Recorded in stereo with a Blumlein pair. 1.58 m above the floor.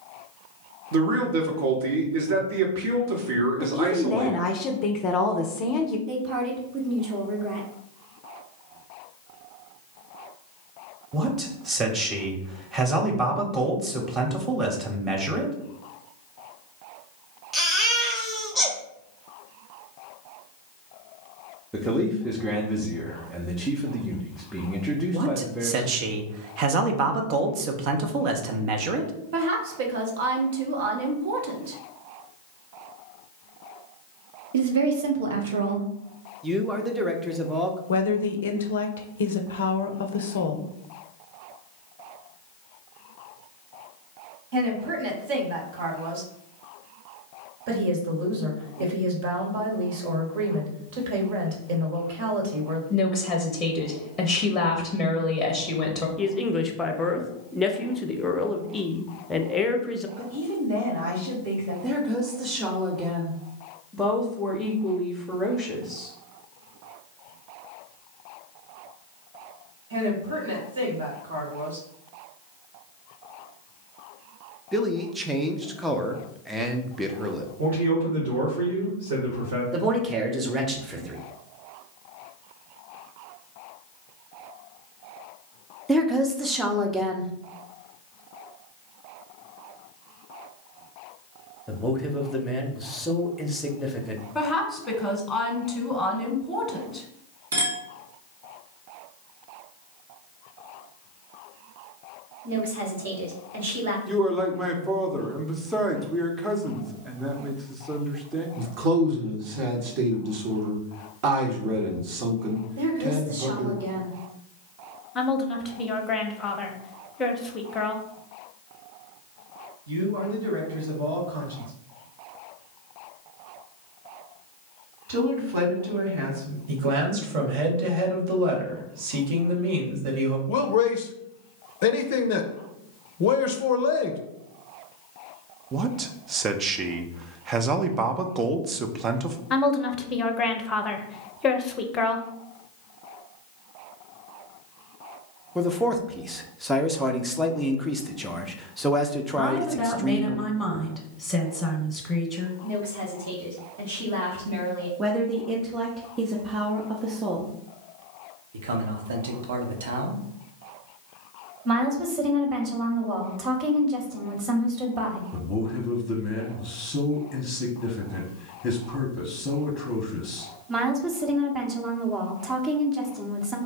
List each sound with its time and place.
0.9 s a man speaking: 50° right, 0.9 m
3.6 s a woman speaking: 35° left, 0.5 m
6.1 s a woman speaking: 35° right, 0.9 m
11.1 s a man speaking: 20° right, 1.1 m
17.5 s a baby crying: 5° right, 1.1 m
21.7 s a man speaking: 10° right, 0.7 m
25.1 s a man speaking: 40° right, 0.7 m
29.3 s a woman speaking: 55° right, 0.9 m
34.5 s a woman speaking: 60° right, 0.7 m
36.4 s a man speaking: 5° right, 0.7 m
37.9 s a woman speaking: 65° left, 0.5 m
44.5 s a woman speaking: 45° right, 1.2 m
47.7 s a woman speaking: 50° right, 1.2 m
52.9 s a woman speaking: 20° left, 0.8 m
56.2 s a man speaking: 15° left, 0.7 m
60.2 s a woman speaking: 65° right, 1.4 m
61.8 s a woman speaking: 20° right, 1.0 m
63.9 s a woman speaking: 10° left, 0.8 m
69.9 s a woman speaking: 70° right, 1.4 m
74.7 s a man speaking: 10° right, 0.6 m
77.6 s a man speaking: 65° right, 1.3 m
79.7 s a man speaking: 20° right, 1.0 m
85.9 s a woman speaking: 10° right, 0.7 m
91.7 s a man speaking: 5° left, 0.8 m
94.3 s a woman speaking: 10° left, 1.3 m
97.5 s a clink: 70° right, 1.6 m
102.4 s a woman speaking: 65° right, 1.3 m
104.1 s a man speaking: 10° right, 0.8 m
108.6 s a man speaking: 40° right, 0.9 m
112.8 s a woman speaking: 60° right, 1.2 m
115.2 s a woman speaking: 20° left, 0.8 m
119.9 s a man speaking: 65° right, 1.6 m
125.1 s a woman speaking: 55° right, 1.4 m
126.7 s a man speaking: 45° right, 1.2 m
130.5 s a man speaking: 55° left, 0.5 m
135.7 s a man speaking: 25° right, 0.5 m
139.5 s a woman speaking: 25° left, 0.7 m
145.6 s a man speaking: 5° right, 0.6 m
149.4 s a woman speaking: 10° left, 1.2 m
152.6 s a woman speaking: 70° right, 1.5 m
155.0 s a woman speaking: 20° right, 0.6 m
158.5 s a man speaking: 60° right, 0.8 m
161.7 s a woman speaking: 35° right, 1.1 m
165.3 s a man speaking: 20° left, 0.9 m
170.7 s a woman speaking: 20° right, 0.9 m